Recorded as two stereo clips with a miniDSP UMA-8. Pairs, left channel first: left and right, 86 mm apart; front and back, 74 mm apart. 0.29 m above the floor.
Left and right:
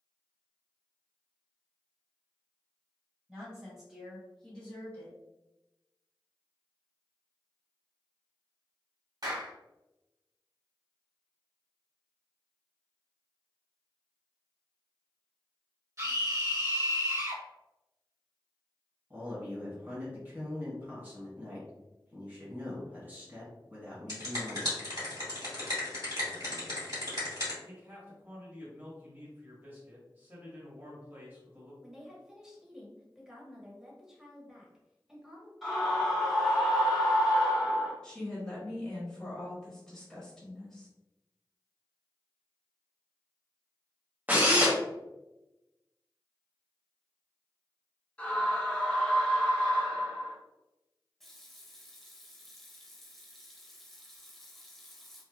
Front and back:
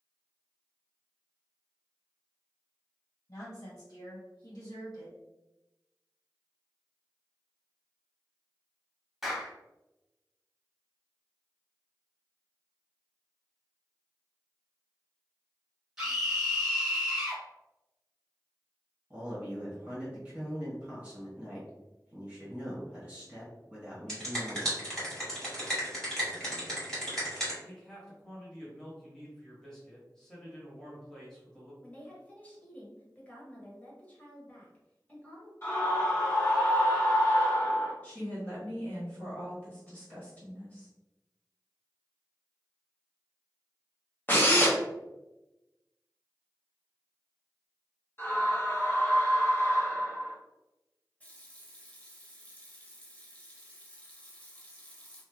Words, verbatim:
Nonsense, dear. He deserved it. All of you have hunted the coon and possum at night, and you should know how to step without making noise. Take half the quantity of milk you need for your biscuit, set it in a warm place with a look. When they had finished eating, the godmother led the child back, and on the... She had let me in for all this disgustingness.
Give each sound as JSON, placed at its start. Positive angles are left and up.
{"t": 3.3, "sound": "a woman speaking", "azimuth_deg": -25, "distance_m": 1.5}
{"t": 9.2, "sound": "a clap", "azimuth_deg": -95, "distance_m": 1.1}
{"t": 16.0, "sound": "a scream", "azimuth_deg": -100, "distance_m": 1.8}
{"t": 19.1, "sound": "a man speaking", "azimuth_deg": -130, "distance_m": 1.6}
{"t": 24.1, "sound": "a finger snap", "azimuth_deg": -80, "distance_m": 2.0}
{"t": 27.6, "sound": "a man speaking", "azimuth_deg": -70, "distance_m": 0.9}
{"t": 31.8, "sound": "a woman speaking", "azimuth_deg": -20, "distance_m": 0.9}
{"t": 35.6, "sound": "a scream", "azimuth_deg": -5, "distance_m": 1.3}
{"t": 38.0, "sound": "a woman speaking", "azimuth_deg": 20, "distance_m": 1.3}
{"t": 44.3, "sound": "a drill", "azimuth_deg": -35, "distance_m": 0.8}
{"t": 48.2, "sound": "a scream", "azimuth_deg": 25, "distance_m": 1.2}
{"t": 51.2, "sound": "a running tap", "azimuth_deg": 10, "distance_m": 0.6}